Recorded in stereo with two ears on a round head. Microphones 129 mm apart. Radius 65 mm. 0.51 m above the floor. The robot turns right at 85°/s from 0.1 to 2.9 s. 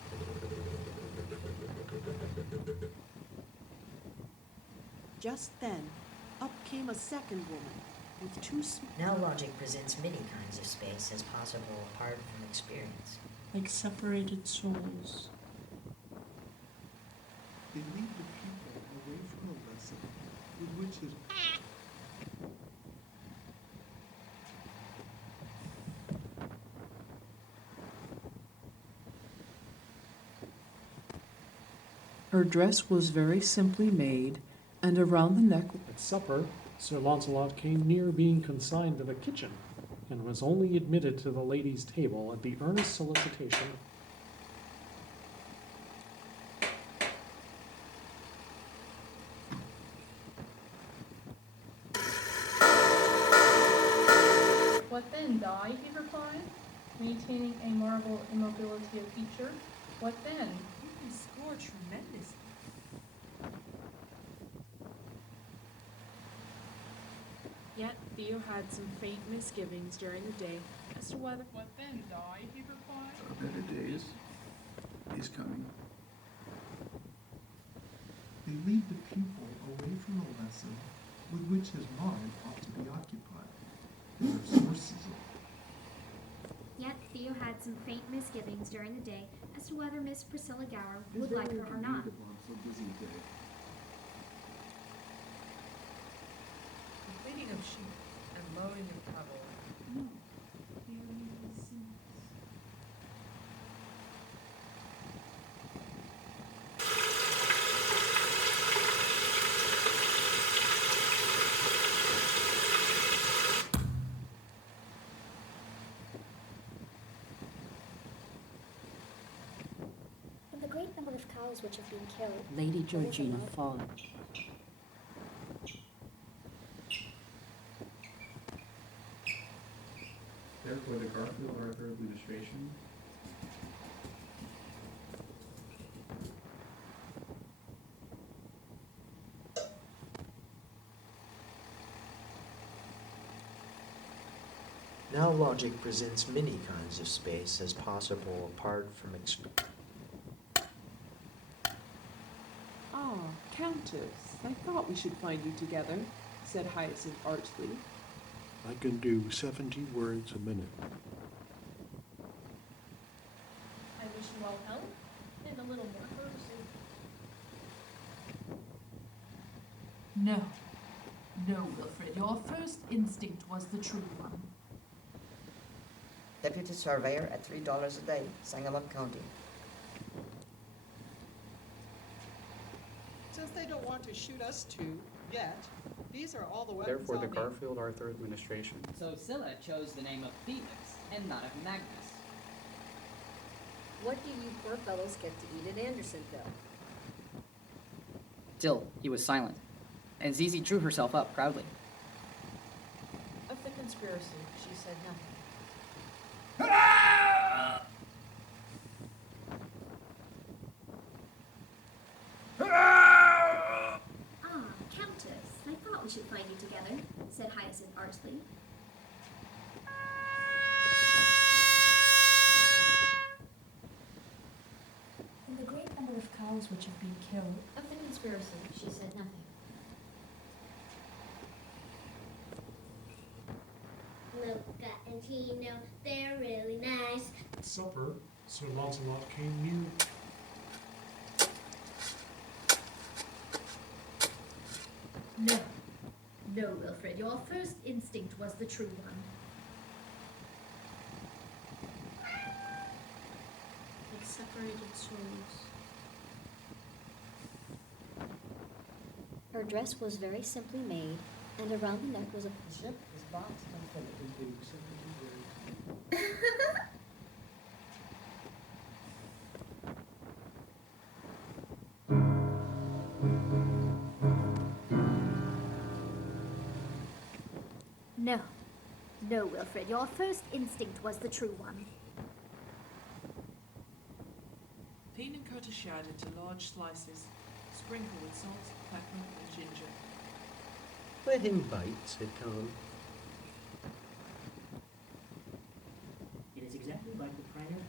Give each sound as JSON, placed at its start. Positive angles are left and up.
{"t": 5.2, "sound": "a woman speaking", "side_deg": -5, "distance_m": 0.8}
{"t": 9.0, "sound": "a man speaking", "side_deg": -65, "distance_m": 3.0}
{"t": 13.5, "sound": "a woman speaking", "side_deg": -70, "distance_m": 3.0}
{"t": 17.7, "sound": "a man speaking", "side_deg": -55, "distance_m": 4.5}
{"t": 21.3, "sound": "breathing", "side_deg": -55, "distance_m": 0.6}
{"t": 25.4, "sound": "knocking", "side_deg": -80, "distance_m": 8.0}
{"t": 32.3, "sound": "a woman speaking", "side_deg": -20, "distance_m": 0.7}
{"t": 35.9, "sound": "a man speaking", "side_deg": -35, "distance_m": 0.9}
{"t": 42.8, "sound": "hammering", "side_deg": -55, "distance_m": 3.5}
{"t": 49.2, "sound": "tape being pulled", "side_deg": -60, "distance_m": 4.0}
{"t": 51.9, "sound": "a chime", "side_deg": 25, "distance_m": 0.7}
{"t": 54.9, "sound": "a woman speaking", "side_deg": -25, "distance_m": 2.5}
{"t": 60.8, "sound": "a woman speaking", "side_deg": -70, "distance_m": 2.0}
{"t": 67.8, "sound": "a woman speaking", "side_deg": -40, "distance_m": 1.5}
{"t": 71.5, "sound": "a woman speaking", "side_deg": -70, "distance_m": 3.0}
{"t": 73.2, "sound": "a man speaking", "side_deg": -70, "distance_m": 3.5}
{"t": 78.5, "sound": "a man speaking", "side_deg": -35, "distance_m": 4.0}
{"t": 84.2, "sound": "a whoosh", "side_deg": -25, "distance_m": 0.8}
{"t": 86.8, "sound": "a woman speaking", "side_deg": -70, "distance_m": 4.5}
{"t": 91.1, "sound": "a man speaking", "side_deg": -65, "distance_m": 4.0}
{"t": 97.1, "sound": "a woman speaking", "side_deg": -65, "distance_m": 2.0}
{"t": 99.9, "sound": "a woman speaking", "side_deg": -65, "distance_m": 5.5}
{"t": 106.8, "sound": "frying", "side_deg": -40, "distance_m": 4.5}
{"t": 113.7, "sound": "a thud", "side_deg": -75, "distance_m": 3.0}
{"t": 120.5, "sound": "a woman speaking", "side_deg": -50, "distance_m": 1.7}
{"t": 122.5, "sound": "a woman speaking", "side_deg": -30, "distance_m": 1.0}
{"t": 124.0, "sound": "a squeak", "side_deg": -55, "distance_m": 3.0}
{"t": 130.6, "sound": "a man speaking", "side_deg": -75, "distance_m": 6.0}
{"t": 133.2, "sound": "footsteps", "side_deg": -70, "distance_m": 6.5}
{"t": 139.6, "sound": "a cowbell", "side_deg": -20, "distance_m": 1.0}
{"t": 145.1, "sound": "a man speaking", "side_deg": -35, "distance_m": 1.6}
{"t": 149.6, "sound": "a clunk", "side_deg": 20, "distance_m": 1.1}
{"t": 152.9, "sound": "a woman speaking", "side_deg": -30, "distance_m": 0.8}
{"t": 158.6, "sound": "a man speaking", "side_deg": 0, "distance_m": 0.7}
{"t": 164.0, "sound": "a woman speaking", "side_deg": -40, "distance_m": 2.5}
{"t": 170.2, "sound": "a woman speaking", "side_deg": -30, "distance_m": 4.0}
{"t": 176.4, "sound": "a man speaking", "side_deg": -25, "distance_m": 1.8}
{"t": 183.3, "sound": "a woman speaking", "side_deg": 45, "distance_m": 1.0}
{"t": 186.9, "sound": "a man speaking", "side_deg": -15, "distance_m": 1.6}
{"t": 188.9, "sound": "a man speaking", "side_deg": -65, "distance_m": 2.5}
{"t": 194.0, "sound": "a woman speaking", "side_deg": -30, "distance_m": 1.3}
{"t": 198.6, "sound": "a man speaking", "side_deg": -10, "distance_m": 0.7}
{"t": 203.5, "sound": "a woman speaking", "side_deg": -30, "distance_m": 2.5}
{"t": 206.6, "sound": "a scream", "side_deg": -30, "distance_m": 3.5}
{"t": 212.6, "sound": "a scream", "side_deg": 0, "distance_m": 1.3}
{"t": 214.4, "sound": "a woman speaking", "side_deg": -80, "distance_m": 7.0}
{"t": 219.9, "sound": "a trumpet", "side_deg": -15, "distance_m": 1.9}
{"t": 225.5, "sound": "a woman speaking", "side_deg": -65, "distance_m": 4.5}
{"t": 227.8, "sound": "a woman speaking", "side_deg": -40, "distance_m": 3.0}
{"t": 234.3, "sound": "singing", "side_deg": -80, "distance_m": 8.5}
{"t": 237.5, "sound": "a man speaking", "side_deg": -70, "distance_m": 4.0}
{"t": 240.0, "sound": "breathing", "side_deg": -30, "distance_m": 0.8}
{"t": 245.4, "sound": "a woman speaking", "side_deg": -75, "distance_m": 8.5}
{"t": 252.2, "sound": "a cat meowing", "side_deg": -75, "distance_m": 9.5}
{"t": 254.1, "sound": "a woman speaking", "side_deg": -80, "distance_m": 6.5}
{"t": 259.5, "sound": "a woman speaking", "side_deg": -40, "distance_m": 1.4}
{"t": 262.6, "sound": "a man speaking", "side_deg": -25, "distance_m": 2.5}
{"t": 264.0, "sound": "a man speaking", "side_deg": -85, "distance_m": 6.0}
{"t": 266.1, "sound": "a giggle", "side_deg": -75, "distance_m": 5.5}
{"t": 272.1, "sound": "a piano", "side_deg": -75, "distance_m": 8.0}
{"t": 278.2, "sound": "a woman speaking", "side_deg": 15, "distance_m": 0.7}
{"t": 285.1, "sound": "a woman speaking", "side_deg": -50, "distance_m": 3.5}
{"t": 291.3, "sound": "a man speaking", "side_deg": 0, "distance_m": 1.0}
{"t": 296.6, "sound": "a man speaking", "side_deg": -80, "distance_m": 4.5}